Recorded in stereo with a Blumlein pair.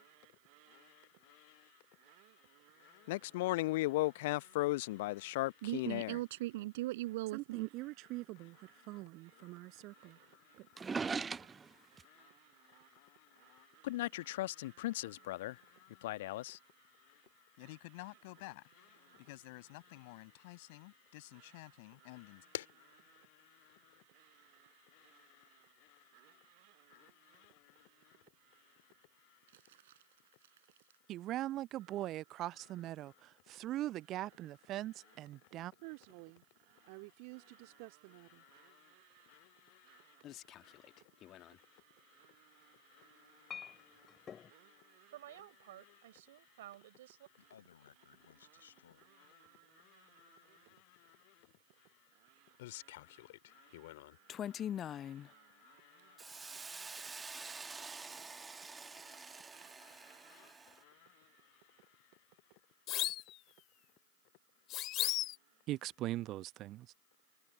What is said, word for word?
Next morning we awoke half frozen by the sharp, keen me, air. Ill treat me, do what you will Something with me. Something irretrievable had fallen from our circle. But... Put not your trust in princes, brother, replied Alice. Yet he could not go back, because there is nothing more enticing, disenchanting, and... In He ran like a boy across the meadow, through the gap in the fence, and down... Personally, I refuse to discuss the matter. Let us calculate, he went on. For my own part, I soon found a dislike... Other record was destroyed. Let us calculate, he went on. Twenty-nine. He explained those things.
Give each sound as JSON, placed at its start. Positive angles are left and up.
{"t": 3.1, "sound": "a man speaking", "azimuth_deg": 50}
{"t": 5.6, "sound": "a woman speaking", "azimuth_deg": -50}
{"t": 7.3, "sound": "a woman speaking", "azimuth_deg": -40}
{"t": 10.8, "sound": "a drawer", "azimuth_deg": -15}
{"t": 13.8, "sound": "a man speaking", "azimuth_deg": 55}
{"t": 17.6, "sound": "a man speaking", "azimuth_deg": 50}
{"t": 22.6, "sound": "a clap", "azimuth_deg": 60}
{"t": 29.5, "sound": "crumpling", "azimuth_deg": -55}
{"t": 31.1, "sound": "a woman speaking", "azimuth_deg": -35}
{"t": 35.8, "sound": "a woman speaking", "azimuth_deg": -45}
{"t": 40.2, "sound": "a man speaking", "azimuth_deg": 30}
{"t": 43.5, "sound": "a clink", "azimuth_deg": 20}
{"t": 45.1, "sound": "a woman speaking", "azimuth_deg": -55}
{"t": 47.4, "sound": "a man speaking", "azimuth_deg": 70}
{"t": 52.6, "sound": "a man speaking", "azimuth_deg": 55}
{"t": 54.3, "sound": "a woman speaking", "azimuth_deg": 25}
{"t": 56.2, "sound": "a hiss", "azimuth_deg": -15}
{"t": 62.9, "sound": "a siren", "azimuth_deg": 35}
{"t": 65.7, "sound": "a man speaking", "azimuth_deg": -35}